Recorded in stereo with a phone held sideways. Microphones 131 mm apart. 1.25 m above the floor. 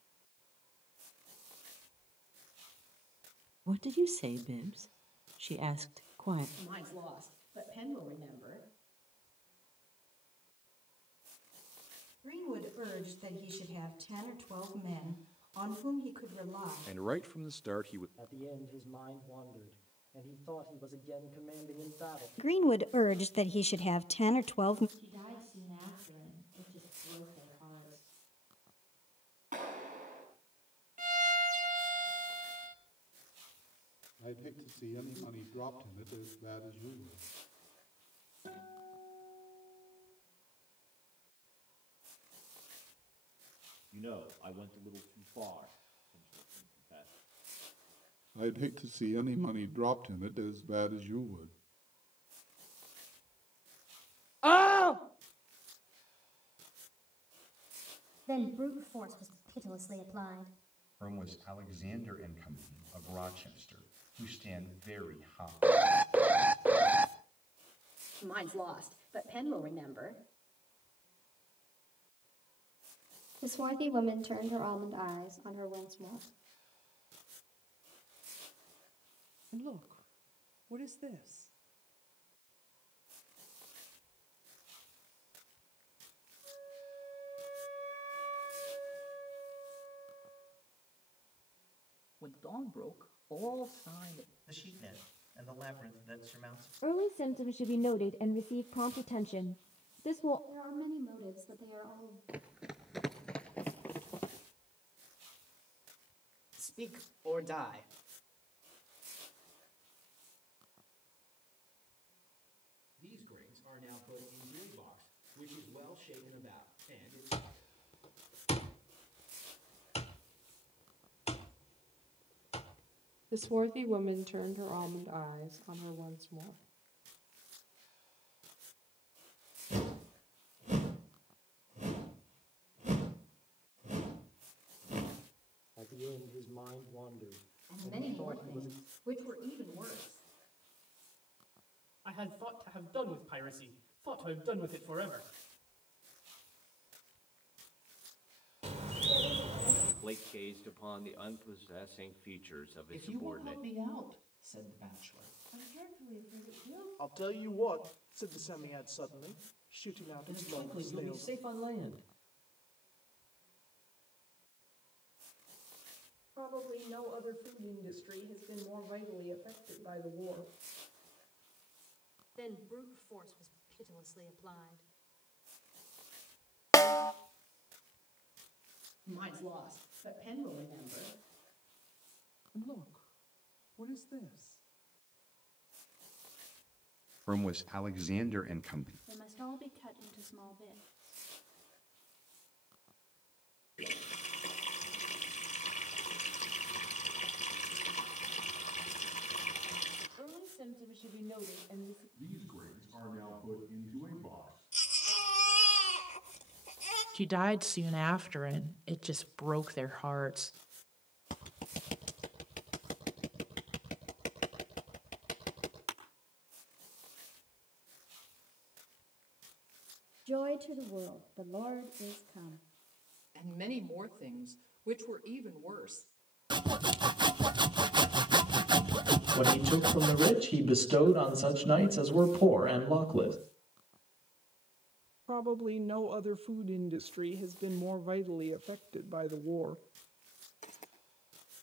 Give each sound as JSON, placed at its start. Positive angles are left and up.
{"t": 3.7, "sound": "a woman speaking", "side_deg": -50, "distance_m": 0.8}
{"t": 6.6, "sound": "a woman speaking", "side_deg": -50, "distance_m": 8.5}
{"t": 12.2, "sound": "a woman speaking", "side_deg": -45, "distance_m": 6.5}
{"t": 16.9, "sound": "a man speaking", "side_deg": 0, "distance_m": 0.6}
{"t": 18.2, "sound": "a man speaking", "side_deg": 0, "distance_m": 2.5}
{"t": 22.4, "sound": "a woman speaking", "side_deg": 55, "distance_m": 0.6}
{"t": 25.0, "sound": "a woman speaking", "side_deg": -55, "distance_m": 8.0}
{"t": 29.5, "sound": "a clap", "side_deg": -85, "distance_m": 9.0}
{"t": 31.0, "sound": "a violin", "side_deg": -85, "distance_m": 0.9}
{"t": 34.2, "sound": "a man speaking", "side_deg": 80, "distance_m": 3.5}
{"t": 38.5, "sound": "a guitar", "side_deg": -80, "distance_m": 8.5}
{"t": 43.9, "sound": "a man speaking", "side_deg": -80, "distance_m": 1.7}
{"t": 48.4, "sound": "a man speaking", "side_deg": -65, "distance_m": 0.9}
{"t": 54.4, "sound": "a scream", "side_deg": 10, "distance_m": 1.0}
{"t": 58.3, "sound": "a woman speaking", "side_deg": -25, "distance_m": 5.5}
{"t": 61.0, "sound": "a man speaking", "side_deg": -5, "distance_m": 6.5}
{"t": 65.6, "sound": "an alarm", "side_deg": -10, "distance_m": 0.6}
{"t": 68.2, "sound": "a woman speaking", "side_deg": -10, "distance_m": 3.0}
{"t": 73.4, "sound": "a woman speaking", "side_deg": -45, "distance_m": 2.5}
{"t": 79.5, "sound": "a woman speaking", "side_deg": -70, "distance_m": 1.2}
{"t": 86.4, "sound": "a flute", "side_deg": -60, "distance_m": 7.0}
{"t": 92.2, "sound": "a man speaking", "side_deg": 25, "distance_m": 1.3}
{"t": 94.5, "sound": "a man speaking", "side_deg": -10, "distance_m": 6.5}
{"t": 96.8, "sound": "a woman speaking", "side_deg": 60, "distance_m": 0.6}
{"t": 100.5, "sound": "a woman speaking", "side_deg": -40, "distance_m": 2.5}
{"t": 102.3, "sound": "running footsteps", "side_deg": -10, "distance_m": 1.4}
{"t": 106.6, "sound": "a man speaking", "side_deg": -5, "distance_m": 2.5}
{"t": 113.0, "sound": "a man speaking", "side_deg": -80, "distance_m": 6.0}
{"t": 117.3, "sound": "an alarm clock", "side_deg": 55, "distance_m": 1.3}
{"t": 123.3, "sound": "a woman speaking", "side_deg": -55, "distance_m": 1.7}
{"t": 129.7, "sound": "a whoosh", "side_deg": -70, "distance_m": 5.5}
{"t": 135.8, "sound": "a man speaking", "side_deg": 5, "distance_m": 3.0}
{"t": 137.7, "sound": "a woman speaking", "side_deg": -30, "distance_m": 6.5}
{"t": 142.1, "sound": "a man speaking", "side_deg": -45, "distance_m": 4.5}
{"t": 148.6, "sound": "a bird", "side_deg": -60, "distance_m": 2.5}
{"t": 150.0, "sound": "a man speaking", "side_deg": 15, "distance_m": 1.6}
{"t": 152.9, "sound": "a woman speaking", "side_deg": -75, "distance_m": 7.0}
{"t": 155.5, "sound": "a woman speaking", "side_deg": -85, "distance_m": 7.0}
{"t": 157.0, "sound": "a woman speaking", "side_deg": 40, "distance_m": 2.0}
{"t": 160.3, "sound": "a man speaking", "side_deg": -50, "distance_m": 5.5}
{"t": 166.4, "sound": "a woman speaking", "side_deg": -40, "distance_m": 5.0}
{"t": 172.4, "sound": "a woman speaking", "side_deg": 5, "distance_m": 3.5}
{"t": 176.7, "sound": "a snare drum", "side_deg": 25, "distance_m": 0.8}
{"t": 179.1, "sound": "a woman speaking", "side_deg": -65, "distance_m": 10.0}
{"t": 182.5, "sound": "a woman speaking", "side_deg": 40, "distance_m": 2.5}
{"t": 187.3, "sound": "a man speaking", "side_deg": -5, "distance_m": 0.7}
{"t": 189.1, "sound": "a woman speaking", "side_deg": 0, "distance_m": 2.5}
{"t": 193.8, "sound": "a running tap", "side_deg": 75, "distance_m": 3.5}
{"t": 200.2, "sound": "a woman speaking", "side_deg": -40, "distance_m": 5.0}
{"t": 202.2, "sound": "a man speaking", "side_deg": -25, "distance_m": 9.0}
{"t": 204.7, "sound": "a baby crying", "side_deg": 70, "distance_m": 3.0}
{"t": 207.1, "sound": "a woman speaking", "side_deg": -5, "distance_m": 0.8}
{"t": 211.3, "sound": "a clap", "side_deg": 85, "distance_m": 1.5}
{"t": 215.9, "sound": "crushing", "side_deg": -55, "distance_m": 1.6}
{"t": 220.3, "sound": "a woman speaking", "side_deg": -45, "distance_m": 1.2}
{"t": 223.3, "sound": "a woman speaking", "side_deg": -80, "distance_m": 2.0}
{"t": 226.5, "sound": "sawing", "side_deg": -35, "distance_m": 0.7}
{"t": 229.3, "sound": "a man speaking", "side_deg": -50, "distance_m": 6.5}
{"t": 235.3, "sound": "a woman speaking", "side_deg": -50, "distance_m": 0.6}
{"t": 240.6, "sound": "footsteps", "side_deg": 65, "distance_m": 3.0}